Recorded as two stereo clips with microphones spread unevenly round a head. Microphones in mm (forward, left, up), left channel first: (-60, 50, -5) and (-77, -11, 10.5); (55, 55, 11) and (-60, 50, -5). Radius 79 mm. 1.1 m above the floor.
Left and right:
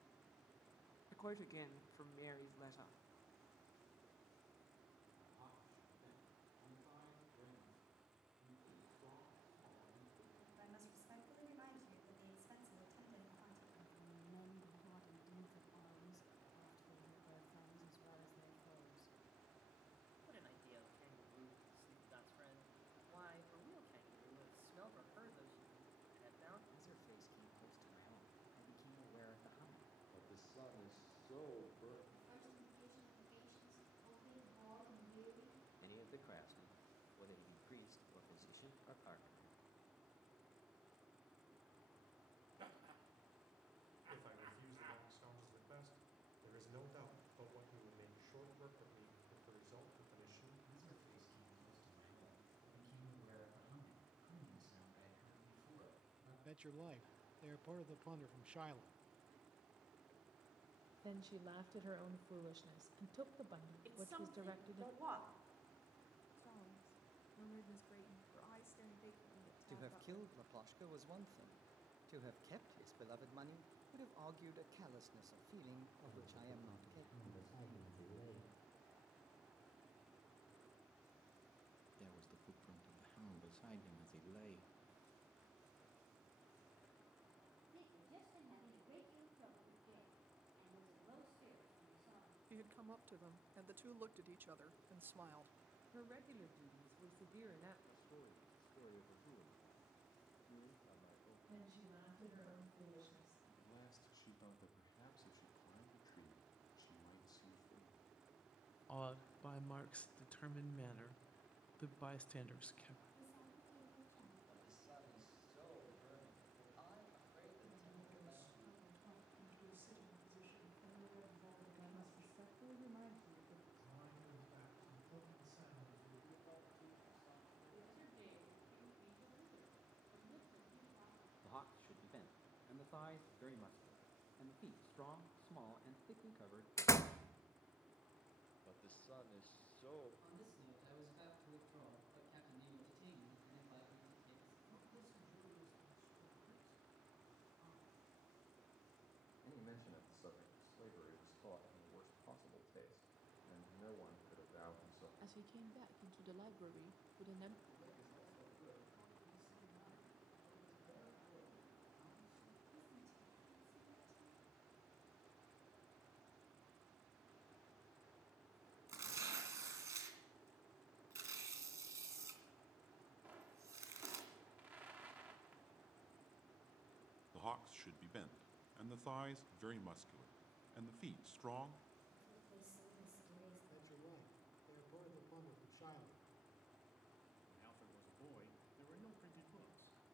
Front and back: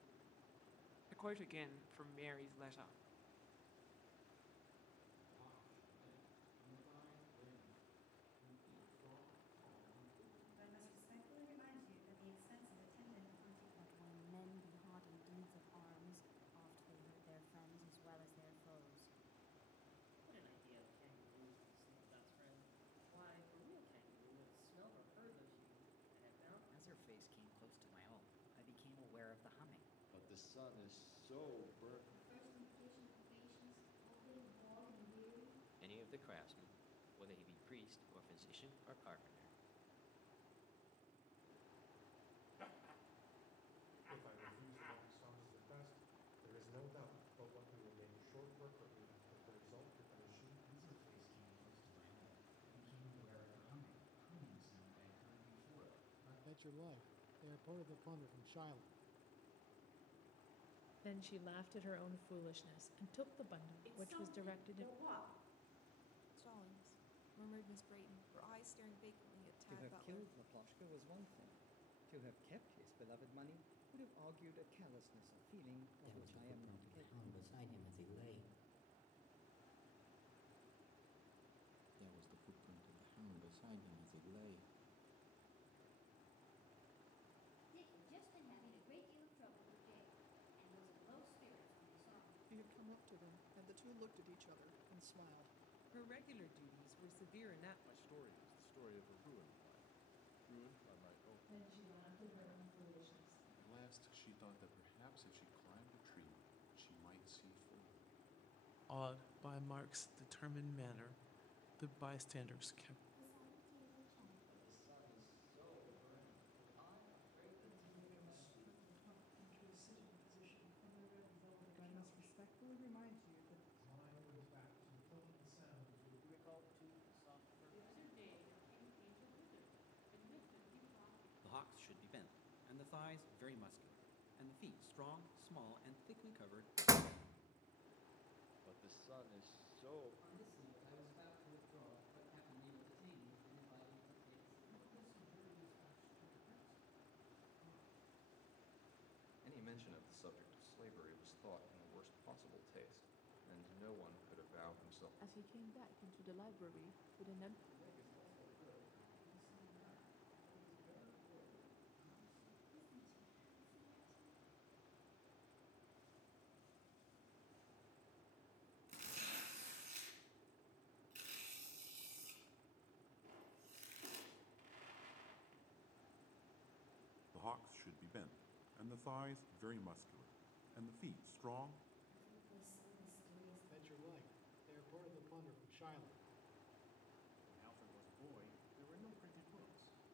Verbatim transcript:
I quote again from Mary's letter. I must respectfully remind you that the expense of attending on men who harden deeds of arms after they hurt their friends as well as their foes. What an ideal kangaroo to sleep with Dot's friend. Why, a real kangaroo would have smelled or heard those humans and had found. As her face came close to my own, I became aware of the humming. But the sun is so burnt. Any of the craftsmen, whether he be priest or physician or carpenter. If I refuse the black stone's request, there is no doubt but what we will make short work of me, with the result that the machine is a face came close to my head. I became aware of the humming, humming sound I had heard before. I bet your life. They are part of the plunder from Shiloh. Then she laughed at her own foolishness and took the bundle, it's which was directed at what? Jones, murmured Miss Brayton, her eyes staring vacantly at Tad. To have killed Laploshka was one thing. To have kept his beloved money would have argued a callousness of feeling of which I am not capable. There was the footprint of the hound beside him as he lay. Dick had just been having a great deal of trouble with Jay, and was in low spirits when he saw him. He had come up to them, and the two looked at each other and smiled. Her regular duties were severe enough. My story was the story of a ruin. Then she laughed at her own foolishness. At last she thought that perhaps if she climbed the tree, she might see free. Awed by Mark's determined manner, the bystanders kept. The sun is so burning that I'm afraid that the machine into a sitting position. I must respectfully remind you that the time is back to the important sound of the without to stop. The other day, the hocks should be bent, and the thighs very muscular, and the feet strong, small, and thickly covered. But the sun is so... On this note, I was about to withdraw, but Captain Nemo detained me and invited me to take Any mention of the subject of slavery was thought in the worst possible taste, and no one could avow himself. As he came back into the library with an empty... The hocks should be bent, and the thighs very muscular, and the feet strong. That's your life. They are part of the plunder from Shiloh. When Alfred was a boy, there were no printed books.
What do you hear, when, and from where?
1.1 s a woman speaking: 100° left, 0.9 m
5.3 s a man speaking: 130° right, 4 m
10.6 s a woman speaking: 140° right, 6 m
13.8 s a woman speaking: 75° left, 1.3 m
20.3 s a man speaking: 165° right, 2.5 m
26.7 s a man speaking: 75° left, 1.7 m
30.1 s a man speaking: 20° left, 2.0 m
32.1 s a woman speaking: 135° right, 8.5 m
35.8 s a man speaking: 100° left, 1.4 m
42.6 s laughter: 85° right, 1.9 m
44.1 s a man speaking: 110° right, 3 m
50.7 s a man speaking: 95° right, 9.5 m
56.5 s a man speaking: 170° left, 0.5 m
61.0 s a woman speaking: 45° right, 0.6 m
63.9 s a woman speaking: 160° right, 3 m
66.4 s a woman speaking: 35° left, 0.9 m
69.7 s a man speaking: 135° right, 0.7 m
76.0 s a man speaking: 15° left, 3 m
82.0 s a man speaking: 145° left, 1.3 m
87.7 s a woman speaking: 50° right, 2 m
92.5 s a woman speaking: 170° right, 0.5 m
95.9 s a woman speaking: 25° right, 0.9 m
97.8 s a man speaking: 40° left, 0.8 m
101.5 s a woman speaking: 105° right, 6.5 m
103.6 s a man speaking: 55° left, 1.7 m
108.9 s a woman speaking: 105° left, 0.8 m
113.1 s a woman speaking: 120° left, 6.5 m
114.5 s a man speaking: 175° left, 7 m
117.6 s a woman speaking: 160° right, 9 m
121.8 s a woman speaking: 50° right, 1.4 m
123.8 s a man speaking: 115° right, 7.5 m
126.2 s a man speaking: 85° left, 2 m
127.7 s a woman speaking: 50° right, 3 m
131.4 s a man speaking: straight ahead, 1.0 m
136.8 s a door slam: 120° left, 0.8 m
138.7 s a man speaking: 115° left, 0.9 m
140.2 s a man speaking: 105° right, 7.5 m
144.7 s a man speaking: 130° right, 9 m
149.4 s a man speaking: 25° left, 1.9 m
155.2 s a woman speaking: 75° right, 0.7 m
157.7 s a man speaking: straight behind, 7 m
162.7 s a woman speaking: 145° right, 10 m
168.9 s tearing paper: 130° right, 3 m
173.2 s a pop: 170° right, 2.5 m
177.3 s a man speaking: 160° left, 0.7 m
182.1 s a woman speaking: 175° right, 5 m
183.7 s a man speaking: 100° left, 3 m
187.5 s a man speaking: 120° left, 2 m